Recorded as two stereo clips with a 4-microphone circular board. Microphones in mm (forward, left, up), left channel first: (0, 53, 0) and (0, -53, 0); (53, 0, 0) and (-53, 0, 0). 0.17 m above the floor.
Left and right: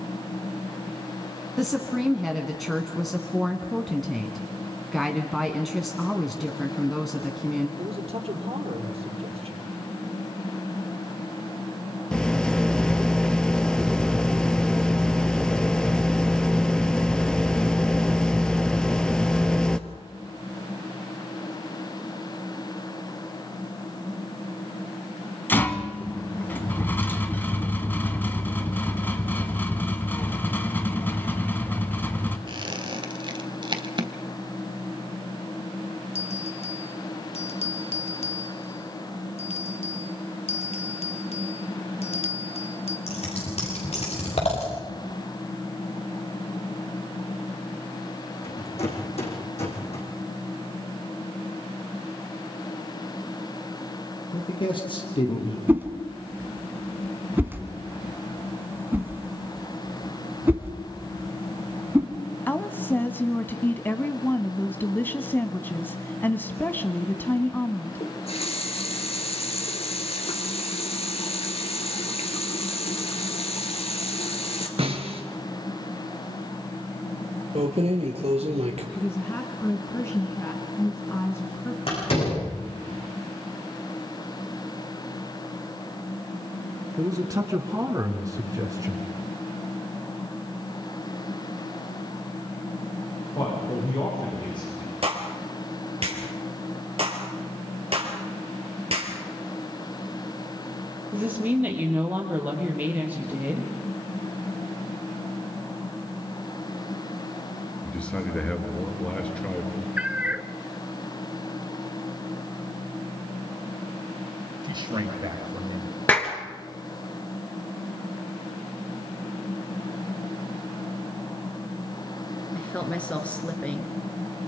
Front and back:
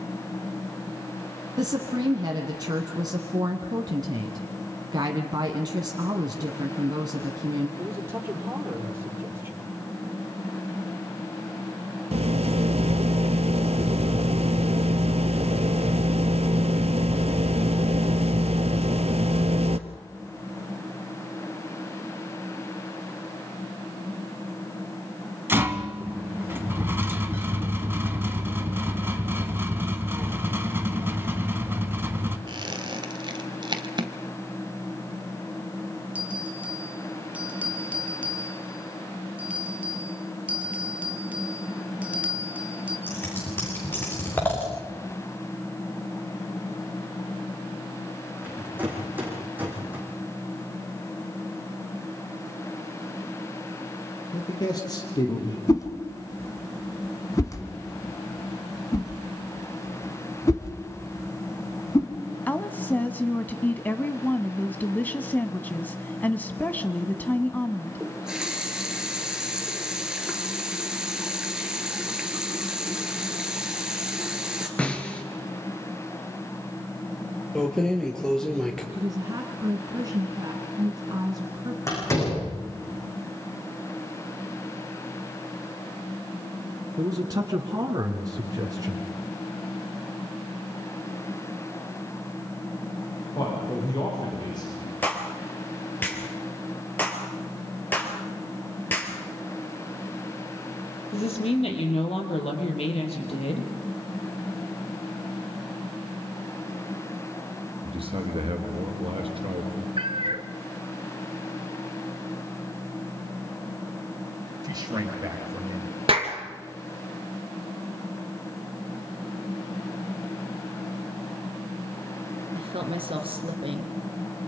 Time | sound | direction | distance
1.6 | a woman speaking | straight behind | 1.6 m
7.8 | a man speaking | 110° right | 4 m
12.1 | a rattle | 170° left | 0.9 m
25.5 | a rattle | 140° left | 1.4 m
32.5 | a squeak | 135° right | 1.6 m
36.1 | a bell | 105° left | 1.3 m
43.1 | scissors | 70° left | 8 m
48.4 | a rattle | 105° left | 5.5 m
54.3 | a man speaking | 50° left | 4 m
55.7 | a whoosh | 30° right | 1.7 m
62.5 | a woman speaking | 50° left | 1.0 m
68.0 | a running tap | 100° left | 2.5 m
74.8 | a snare drum | 75° right | 2.5 m
77.5 | keys jangling | 85° right | 2.5 m
79.0 | a woman speaking | 145° left | 2 m
81.9 | a door slam | 60° left | 10 m
87.0 | a man speaking | 135° right | 1.9 m
93.3 | a man speaking | 50° left | 9 m
95.0 | a clap | 70° right | 3.5 m
101.1 | a woman speaking | 15° right | 4.5 m
107.8 | a man speaking | 165° left | 3 m
110.0 | a cat meowing | 165° right | 0.8 m
114.6 | a man speaking | 130° right | 3.5 m
116.1 | a clap | 160° left | 3 m
122.5 | a woman speaking | 165° left | 2 m